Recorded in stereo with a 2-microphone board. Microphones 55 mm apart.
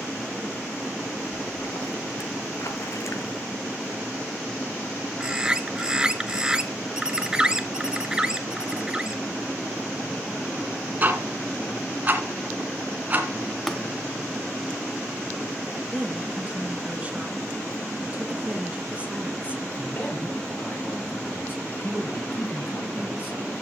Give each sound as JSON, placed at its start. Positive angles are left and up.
{"t": 1.3, "sound": "a splash", "side_deg": 70, "distance_m": 1.3}
{"t": 5.2, "sound": "a bird", "side_deg": -15, "distance_m": 0.8}
{"t": 11.0, "sound": "ticking", "side_deg": -35, "distance_m": 2.0}
{"t": 13.7, "sound": "tapping", "side_deg": 5, "distance_m": 1.2}
{"t": 15.9, "sound": "a woman speaking", "side_deg": -25, "distance_m": 1.9}
{"t": 19.8, "sound": "a man speaking", "side_deg": 40, "distance_m": 4.0}